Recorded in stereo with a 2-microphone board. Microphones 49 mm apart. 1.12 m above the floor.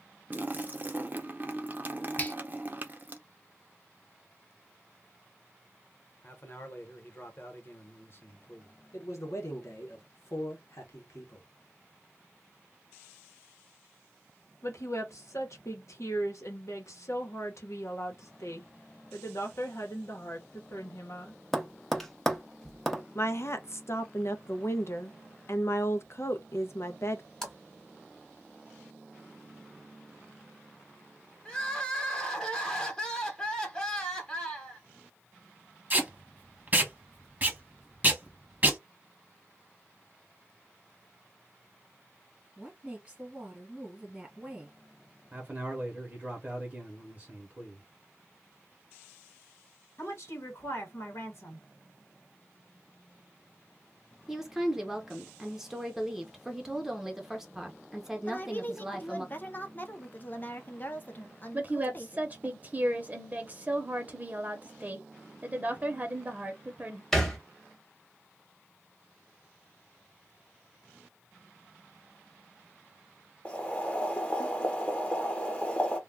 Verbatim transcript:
Half an hour later, he dropped out again in the same pool. It was the wedding day of four happy people. But he wept such big tears and begged so hard to be allowed to stay that the doctor hadn't the heart to turn him out. My hat's stopping up the window, and my old coat is my bed. What makes the water move in that way? Half an hour later, he dropped out again on the same plea. How much do you require for my ransom? He was kindly welcomed, and his story believed, for he told only the first part, and said but nothing really of his life among... better not meddle with little American girls that are But he wept such big tears and begged so hard to be allowed to stay, that the doctor hadn't the heart to turn...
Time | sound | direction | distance
0.3 | a splash | 35° right (ahead or behind) | 0.5 m
2.2 | a finger snap | 35° left (ahead or behind) | 0.5 m
6.2 | a man speaking | 45° left (ahead or behind) | 0.9 m
8.9 | a man speaking | 65° left (ahead or behind) | 0.8 m
14.6 | a woman speaking | 65° left (ahead or behind) | 1.0 m
21.5 | tapping | 5° left (ahead or behind) | 0.6 m
23.1 | a woman speaking | 55° left (ahead or behind) | 0.6 m
27.4 | a splash | 10° left (ahead or behind) | 1.1 m
31.4 | crying | 15° left (ahead or behind) | 0.8 m
35.9 | tape being pulled | 35° right (ahead or behind) | 1.0 m
42.6 | a woman speaking | 10° right (ahead or behind) | 1.4 m
45.3 | a man speaking | 30° right (ahead or behind) | 0.8 m
50.0 | a woman speaking | 65° left (ahead or behind) | 1.3 m
54.3 | a woman speaking | 10° right (ahead or behind) | 0.6 m
58.3 | a woman speaking | 35° left (ahead or behind) | 0.5 m
61.5 | a woman speaking | 35° right (ahead or behind) | 0.7 m
67.1 | a thud | 10° left (ahead or behind) | 1.1 m
73.5 | boiling | 20° left (ahead or behind) | 0.8 m